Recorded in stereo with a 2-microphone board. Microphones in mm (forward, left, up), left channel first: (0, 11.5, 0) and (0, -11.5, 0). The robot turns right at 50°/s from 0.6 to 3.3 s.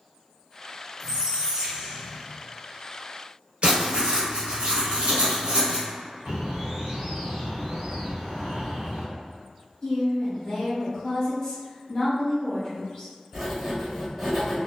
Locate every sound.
1.0 s a squeak: 165° right, 0.9 m; by 2.5 s 90° right, 0.9 m
3.6 s writing: 65° right (ahead or behind), 0.8 m
6.2 s a bird: 55° right (ahead or behind), 1.0 m
9.8 s a woman speaking: 20° left (ahead or behind), 1.2 m
13.3 s writing: 20° right (ahead or behind), 1.2 m